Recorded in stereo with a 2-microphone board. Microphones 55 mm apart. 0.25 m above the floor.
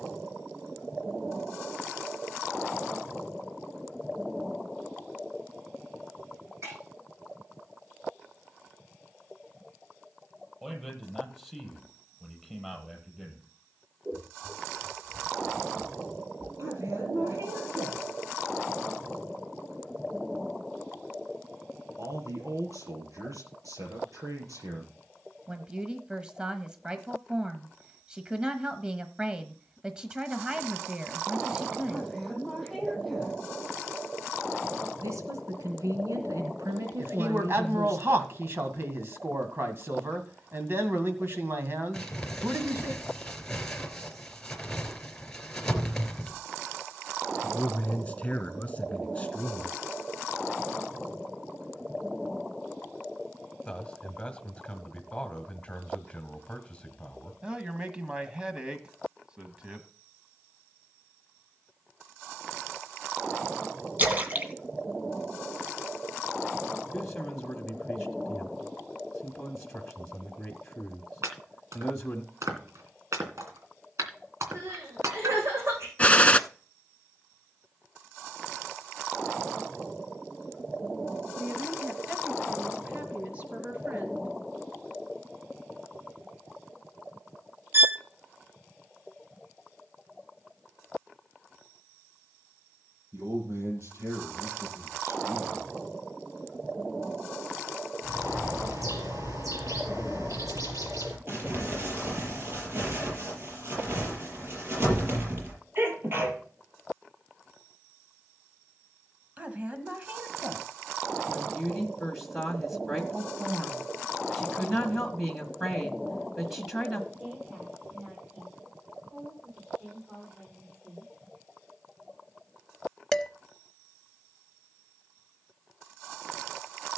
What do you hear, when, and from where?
6.6 s breaking glass: 55° right (ahead or behind), 5.5 m
10.6 s a man speaking: 10° right (ahead or behind), 5.5 m
14.1 s scissors: 25° right (ahead or behind), 2.5 m
16.6 s a woman speaking: 65° right (ahead or behind), 6.5 m
22.0 s a man speaking: 75° right (ahead or behind), 5 m
25.5 s a woman speaking: 15° right (ahead or behind), 1.2 m
31.9 s a woman speaking: 10° right (ahead or behind), 9.5 m
35.0 s a woman speaking: 65° right (ahead or behind), 2.5 m
37.0 s a man speaking: 45° right (ahead or behind), 2.0 m
41.9 s crumpling: 10° left (ahead or behind), 3 m
47.4 s a man speaking: 25° left (ahead or behind), 2.5 m
53.6 s a man speaking: 20° left (ahead or behind), 1.8 m
57.4 s a man speaking: 15° right (ahead or behind), 1.4 m
64.0 s a splash: 30° right (ahead or behind), 1.7 m
66.9 s a man speaking: 10° left (ahead or behind), 1.2 m
71.2 s chopping: 65° right (ahead or behind), 2.5 m
74.5 s crying: 50° right (ahead or behind), 5 m
76.0 s a gunshot: 25° left (ahead or behind), 0.6 m
81.4 s a woman speaking: 30° right (ahead or behind), 3.5 m
87.7 s a violin: 35° right (ahead or behind), 0.6 m
93.1 s a man speaking: 55° right (ahead or behind), 6.5 m
98.0 s a bird: 75° right (ahead or behind), 4 m
101.3 s crumpling: 45° right (ahead or behind), 6.5 m
105.8 s a sneeze: 45° right (ahead or behind), 5 m
109.4 s a woman speaking: 25° right (ahead or behind), 1.6 m
111.3 s a woman speaking: centre (ahead or behind), 1.5 m
117.1 s a woman speaking: 20° right (ahead or behind), 8.5 m
123.1 s dishes clattering: 15° left (ahead or behind), 0.8 m